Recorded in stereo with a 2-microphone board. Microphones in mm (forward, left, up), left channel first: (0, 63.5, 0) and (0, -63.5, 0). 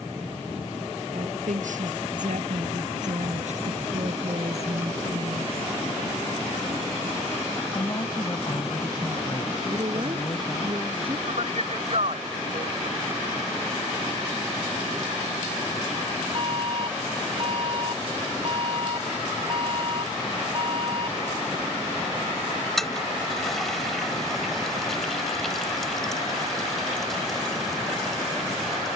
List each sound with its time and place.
1.1 s a woman speaking: 85° right; by 5.7 s 45° right (ahead or behind)
7.8 s a woman speaking: 35° left (ahead or behind)
9.7 s a woman speaking: 45° right (ahead or behind)
11.3 s a man speaking: 60° right (ahead or behind)
16.4 s an alarm: 45° right (ahead or behind)
22.8 s a toilet flushing: centre (ahead or behind)